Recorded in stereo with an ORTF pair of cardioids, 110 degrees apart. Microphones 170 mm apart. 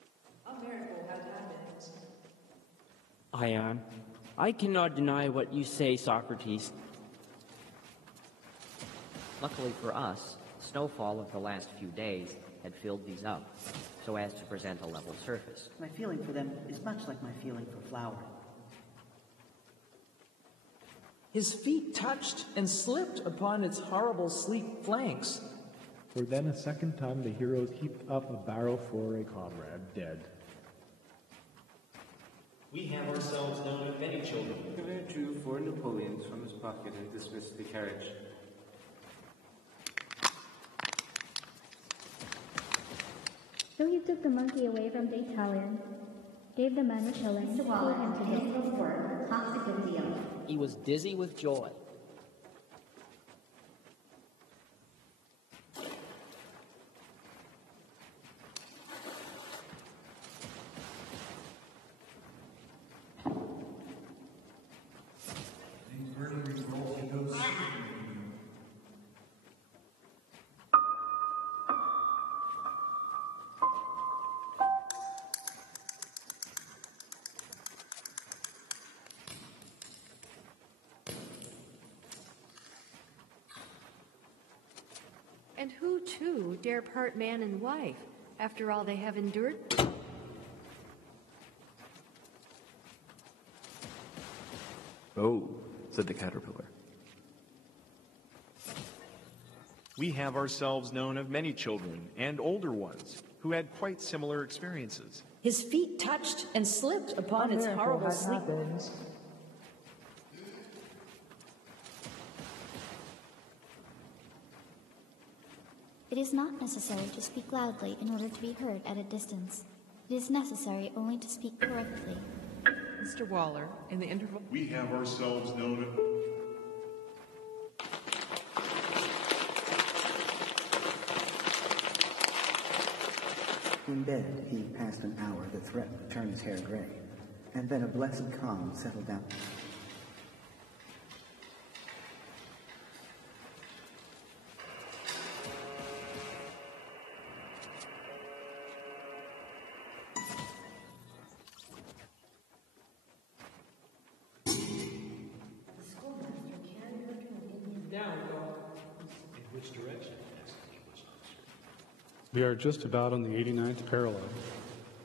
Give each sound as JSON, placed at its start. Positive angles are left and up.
{"t": 0.5, "sound": "a woman speaking", "azimuth_deg": -45, "distance_m": 4.0}
{"t": 3.3, "sound": "a man speaking", "azimuth_deg": 35, "distance_m": 0.5}
{"t": 9.4, "sound": "a man speaking", "azimuth_deg": -10, "distance_m": 0.7}
{"t": 15.8, "sound": "a man speaking", "azimuth_deg": 10, "distance_m": 2.5}
{"t": 21.3, "sound": "a woman speaking", "azimuth_deg": 30, "distance_m": 1.1}
{"t": 26.1, "sound": "a man speaking", "azimuth_deg": 5, "distance_m": 0.9}
{"t": 32.7, "sound": "a man speaking", "azimuth_deg": 35, "distance_m": 6.5}
{"t": 34.8, "sound": "a man speaking", "azimuth_deg": -10, "distance_m": 3.0}
{"t": 39.9, "sound": "crushing", "azimuth_deg": -5, "distance_m": 0.6}
{"t": 43.8, "sound": "a woman speaking", "azimuth_deg": 45, "distance_m": 0.9}
{"t": 47.4, "sound": "a woman speaking", "azimuth_deg": -65, "distance_m": 3.5}
{"t": 50.5, "sound": "a man speaking", "azimuth_deg": 35, "distance_m": 0.6}
{"t": 55.8, "sound": "a splash", "azimuth_deg": 30, "distance_m": 2.0}
{"t": 59.7, "sound": "a whoosh", "azimuth_deg": -10, "distance_m": 3.5}
{"t": 65.8, "sound": "a man speaking", "azimuth_deg": -65, "distance_m": 8.5}
{"t": 67.3, "sound": "a cat meowing", "azimuth_deg": 30, "distance_m": 2.0}
{"t": 70.7, "sound": "a piano", "azimuth_deg": -25, "distance_m": 1.4}
{"t": 74.9, "sound": "cutlery clinking", "azimuth_deg": 30, "distance_m": 1.9}
{"t": 79.1, "sound": "chewing", "azimuth_deg": -5, "distance_m": 5.0}
{"t": 85.6, "sound": "a woman speaking", "azimuth_deg": -60, "distance_m": 0.7}
{"t": 89.7, "sound": "a door slam", "azimuth_deg": 30, "distance_m": 0.6}
{"t": 95.2, "sound": "a man speaking", "azimuth_deg": 15, "distance_m": 0.6}
{"t": 100.0, "sound": "a man speaking", "azimuth_deg": 5, "distance_m": 0.5}
{"t": 105.4, "sound": "a woman speaking", "azimuth_deg": -35, "distance_m": 1.1}
{"t": 107.4, "sound": "a woman speaking", "azimuth_deg": 20, "distance_m": 0.8}
{"t": 110.3, "sound": "a gasp", "azimuth_deg": 60, "distance_m": 5.5}
{"t": 116.1, "sound": "a woman speaking", "azimuth_deg": 30, "distance_m": 0.8}
{"t": 121.6, "sound": "ticking", "azimuth_deg": -70, "distance_m": 1.6}
{"t": 123.0, "sound": "a woman speaking", "azimuth_deg": -50, "distance_m": 0.9}
{"t": 124.5, "sound": "a man speaking", "azimuth_deg": 70, "distance_m": 2.5}
{"t": 126.0, "sound": "a piano", "azimuth_deg": 65, "distance_m": 0.6}
{"t": 127.8, "sound": "a rattle", "azimuth_deg": 35, "distance_m": 0.9}
{"t": 133.9, "sound": "a man speaking", "azimuth_deg": -15, "distance_m": 2.0}
{"t": 139.3, "sound": "a crack", "azimuth_deg": -60, "distance_m": 7.5}
{"t": 144.6, "sound": "a buzzer", "azimuth_deg": -30, "distance_m": 4.5}
{"t": 150.2, "sound": "a guitar", "azimuth_deg": 45, "distance_m": 3.5}
{"t": 154.5, "sound": "a clunk", "azimuth_deg": 25, "distance_m": 3.0}
{"t": 155.8, "sound": "a woman speaking", "azimuth_deg": -60, "distance_m": 5.5}
{"t": 157.9, "sound": "a woman speaking", "azimuth_deg": 45, "distance_m": 6.0}
{"t": 159.3, "sound": "a man speaking", "azimuth_deg": -50, "distance_m": 3.5}
{"t": 162.3, "sound": "a man speaking", "azimuth_deg": 35, "distance_m": 0.7}